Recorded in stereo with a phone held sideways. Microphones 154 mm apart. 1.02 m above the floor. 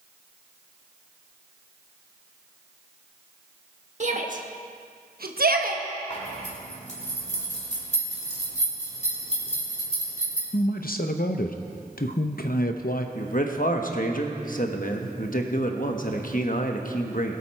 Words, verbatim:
Damn it! Damn it! Who am I to set about it? To whom can I apply? You've read far, stranger, said the man, who Dick knew at once had a keen eye and a keen brain.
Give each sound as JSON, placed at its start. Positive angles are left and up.
{"t": 4.0, "sound": "a shout", "side_deg": -50, "distance_m": 1.6}
{"t": 6.1, "sound": "a zipper", "side_deg": 50, "distance_m": 2.5}
{"t": 10.5, "sound": "a man speaking", "side_deg": 70, "distance_m": 0.7}
{"t": 13.2, "sound": "a man speaking", "side_deg": 60, "distance_m": 1.3}